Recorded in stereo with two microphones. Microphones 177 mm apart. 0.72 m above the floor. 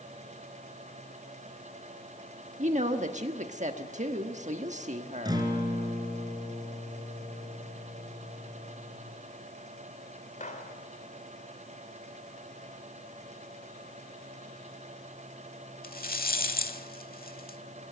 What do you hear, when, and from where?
2.6 s a woman speaking: 40° right (ahead or behind), 1.4 m
5.2 s a guitar: 20° right (ahead or behind), 3 m
10.4 s a gunshot: 45° left (ahead or behind), 3.5 m
15.8 s a rattle: 55° left (ahead or behind), 0.8 m